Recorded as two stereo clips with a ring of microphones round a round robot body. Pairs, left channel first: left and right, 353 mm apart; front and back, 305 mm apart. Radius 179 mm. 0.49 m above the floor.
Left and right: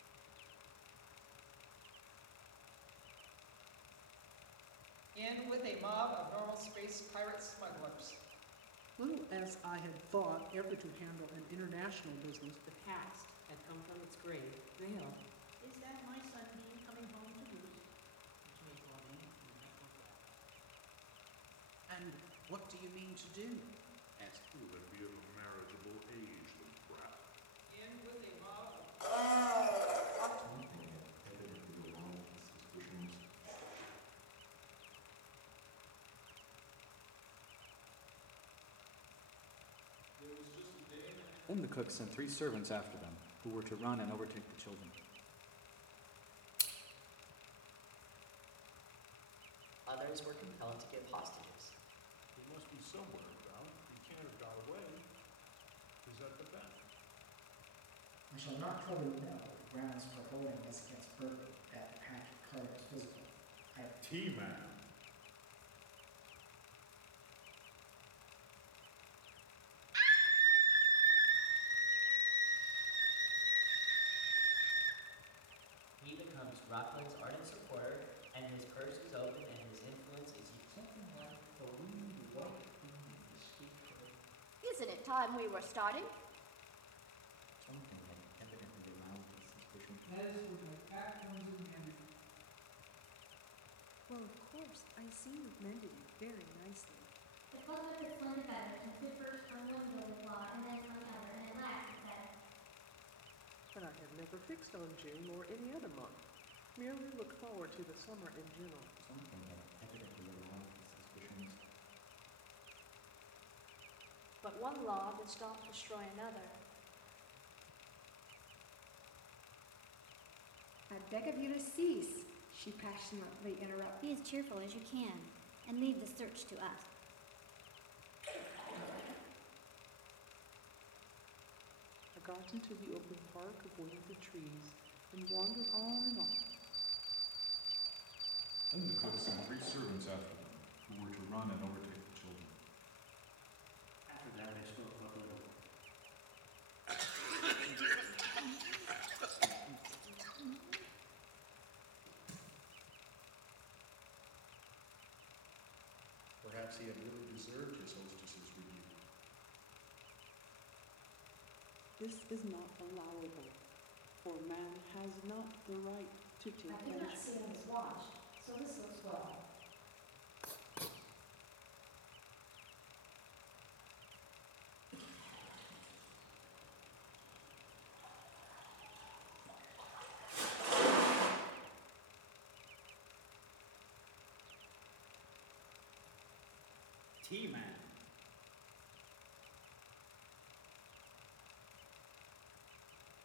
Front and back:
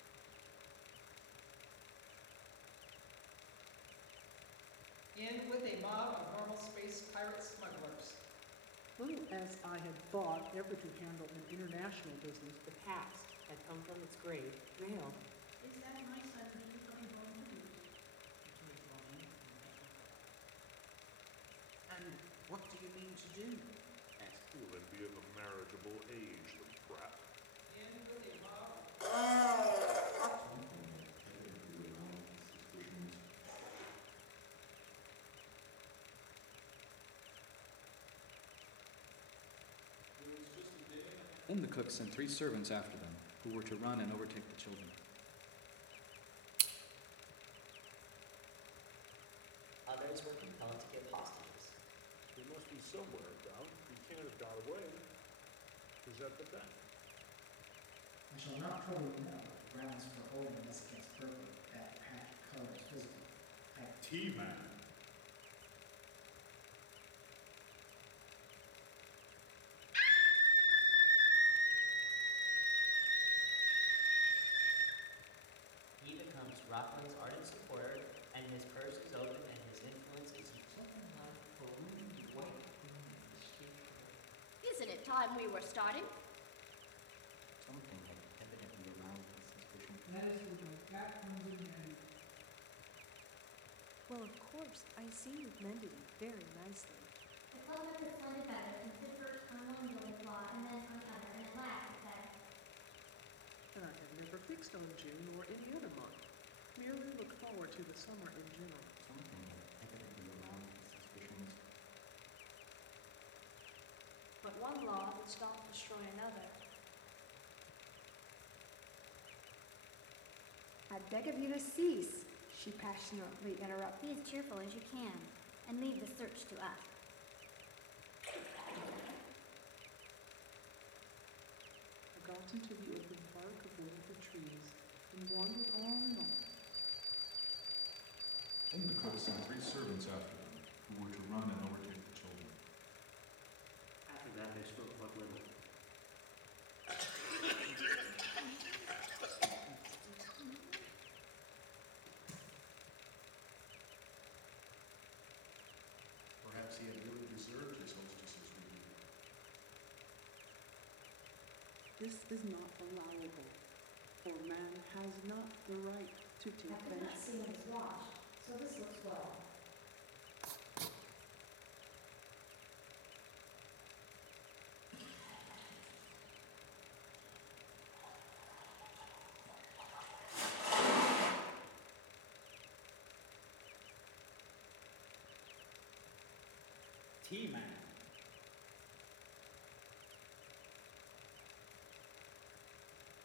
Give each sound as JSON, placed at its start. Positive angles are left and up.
{"t": 5.2, "sound": "a woman speaking", "azimuth_deg": -60, "distance_m": 2.5}
{"t": 9.0, "sound": "a woman speaking", "azimuth_deg": -80, "distance_m": 0.8}
{"t": 12.7, "sound": "a woman speaking", "azimuth_deg": 105, "distance_m": 1.4}
{"t": 15.6, "sound": "a man speaking", "azimuth_deg": -40, "distance_m": 2.0}
{"t": 21.9, "sound": "a man speaking", "azimuth_deg": -110, "distance_m": 1.1}
{"t": 24.5, "sound": "a man speaking", "azimuth_deg": 90, "distance_m": 1.4}
{"t": 27.7, "sound": "a woman speaking", "azimuth_deg": -50, "distance_m": 5.0}
{"t": 29.0, "sound": "a blender", "azimuth_deg": 50, "distance_m": 1.9}
{"t": 30.4, "sound": "a man speaking", "azimuth_deg": -55, "distance_m": 4.0}
{"t": 33.4, "sound": "tearing paper", "azimuth_deg": -45, "distance_m": 5.0}
{"t": 40.2, "sound": "a man speaking", "azimuth_deg": 30, "distance_m": 4.5}
{"t": 41.5, "sound": "a man speaking", "azimuth_deg": 15, "distance_m": 0.8}
{"t": 46.6, "sound": "scissors", "azimuth_deg": 170, "distance_m": 0.7}
{"t": 49.9, "sound": "a man speaking", "azimuth_deg": -125, "distance_m": 1.7}
{"t": 52.4, "sound": "a man speaking", "azimuth_deg": 65, "distance_m": 1.4}
{"t": 58.3, "sound": "a man speaking", "azimuth_deg": -55, "distance_m": 7.5}
{"t": 64.0, "sound": "a man speaking", "azimuth_deg": -5, "distance_m": 1.9}
{"t": 69.9, "sound": "a scream", "azimuth_deg": -25, "distance_m": 1.3}
{"t": 76.0, "sound": "a man speaking", "azimuth_deg": 40, "distance_m": 3.5}
{"t": 80.7, "sound": "a man speaking", "azimuth_deg": -20, "distance_m": 4.5}
{"t": 84.6, "sound": "a woman speaking", "azimuth_deg": -15, "distance_m": 0.7}
{"t": 87.6, "sound": "a man speaking", "azimuth_deg": 35, "distance_m": 2.5}
{"t": 90.1, "sound": "a woman speaking", "azimuth_deg": -65, "distance_m": 5.5}
{"t": 94.1, "sound": "a woman speaking", "azimuth_deg": 95, "distance_m": 0.7}
{"t": 97.5, "sound": "a woman speaking", "azimuth_deg": -40, "distance_m": 4.5}
{"t": 103.8, "sound": "a woman speaking", "azimuth_deg": 10, "distance_m": 0.9}
{"t": 109.0, "sound": "a man speaking", "azimuth_deg": 25, "distance_m": 2.5}
{"t": 114.4, "sound": "a woman speaking", "azimuth_deg": 0, "distance_m": 1.5}
{"t": 120.9, "sound": "a woman speaking", "azimuth_deg": 65, "distance_m": 1.1}
{"t": 124.0, "sound": "a woman speaking", "azimuth_deg": -75, "distance_m": 0.7}
{"t": 128.2, "sound": "a splash", "azimuth_deg": 20, "distance_m": 3.5}
{"t": 132.2, "sound": "a woman speaking", "azimuth_deg": -175, "distance_m": 1.0}
{"t": 135.3, "sound": "an alarm clock", "azimuth_deg": -5, "distance_m": 5.0}
{"t": 138.7, "sound": "a man speaking", "azimuth_deg": 5, "distance_m": 3.0}
{"t": 144.1, "sound": "a man speaking", "azimuth_deg": 20, "distance_m": 4.5}
{"t": 146.9, "sound": "a cough", "azimuth_deg": -50, "distance_m": 0.9}
{"t": 152.1, "sound": "a crack", "azimuth_deg": -30, "distance_m": 6.0}
{"t": 156.4, "sound": "a man speaking", "azimuth_deg": -25, "distance_m": 2.5}
{"t": 162.0, "sound": "a woman speaking", "azimuth_deg": 150, "distance_m": 0.8}
{"t": 166.7, "sound": "a woman speaking", "azimuth_deg": -35, "distance_m": 6.5}
{"t": 170.4, "sound": "writing", "azimuth_deg": 175, "distance_m": 0.9}
{"t": 174.9, "sound": "a splash", "azimuth_deg": -30, "distance_m": 6.0}
{"t": 180.3, "sound": "a whoosh", "azimuth_deg": -50, "distance_m": 5.5}
{"t": 187.2, "sound": "a man speaking", "azimuth_deg": -60, "distance_m": 1.6}